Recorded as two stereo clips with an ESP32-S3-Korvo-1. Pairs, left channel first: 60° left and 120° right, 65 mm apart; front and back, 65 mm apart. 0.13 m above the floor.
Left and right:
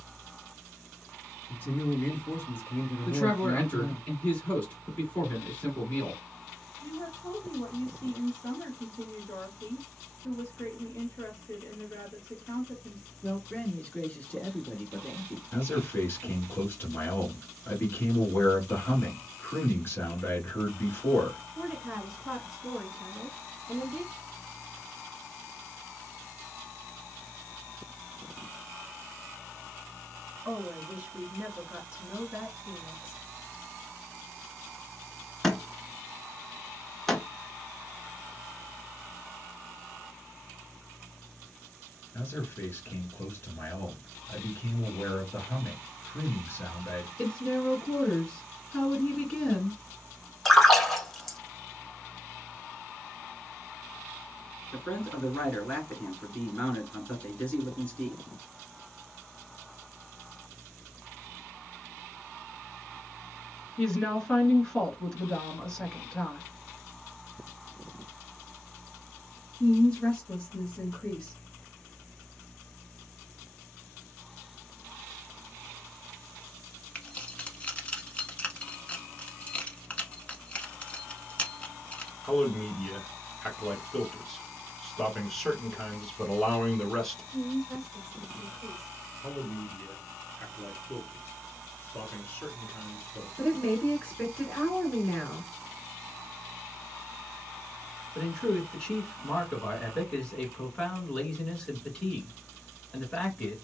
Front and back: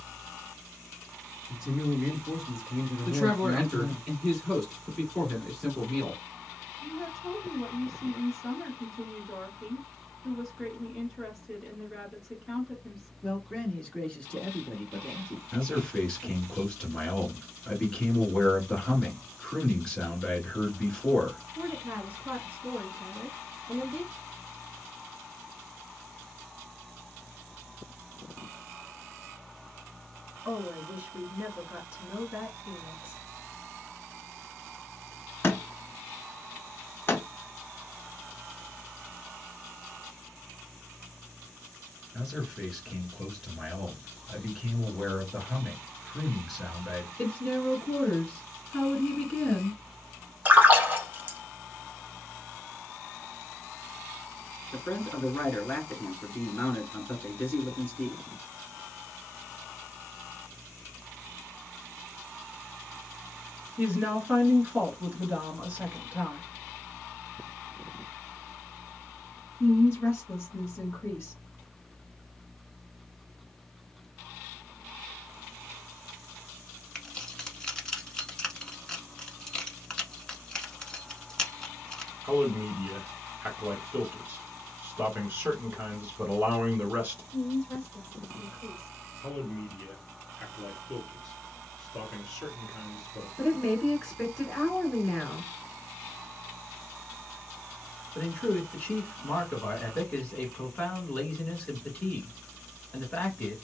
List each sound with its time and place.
1.5 s a man speaking: 100° left, 1.9 m
3.0 s a man speaking: 80° left, 1.8 m
6.8 s a woman speaking: 100° left, 1.3 m
13.2 s a man speaking: 55° left, 1.2 m
15.5 s a man speaking: 65° left, 1.4 m
21.6 s a woman speaking: 160° left, 1.6 m
30.4 s a woman speaking: 150° right, 1.2 m
35.4 s a thud: 20° right, 0.7 m
42.1 s a man speaking: 95° left, 1.9 m
47.2 s a woman speaking: 20° left, 1.5 m
50.5 s a splash: 140° left, 0.9 m
54.7 s a man speaking: 20° left, 1.9 m
63.8 s a woman speaking: 130° left, 1.3 m
69.6 s a woman speaking: 15° left, 1.2 m
77.0 s keys jangling: 55° left, 0.7 m
82.2 s a man speaking: 145° left, 1.4 m
87.3 s a woman speaking: 40° right, 1.1 m
89.2 s a man speaking: 75° left, 1.7 m
93.4 s a woman speaking: 60° left, 1.7 m
98.2 s a man speaking: 5° left, 1.3 m